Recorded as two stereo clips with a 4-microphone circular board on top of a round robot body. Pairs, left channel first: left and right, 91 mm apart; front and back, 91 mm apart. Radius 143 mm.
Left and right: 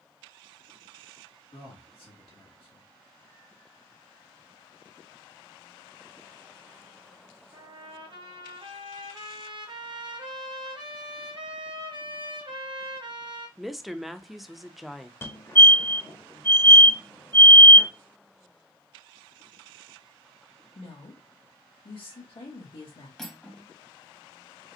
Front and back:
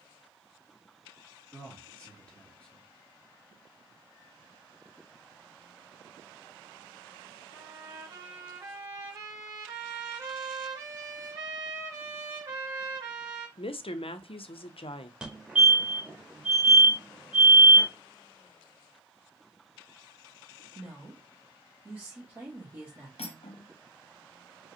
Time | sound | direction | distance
1.5 | a man speaking | 80° left | 2.5 m
7.5 | a trumpet | 125° right | 1.2 m
13.6 | a woman speaking | straight ahead | 0.6 m
15.2 | a fire alarm | 110° left | 1.6 m
20.8 | a woman speaking | 110° left | 1.3 m
23.2 | cutlery clinking | 5° left | 0.8 m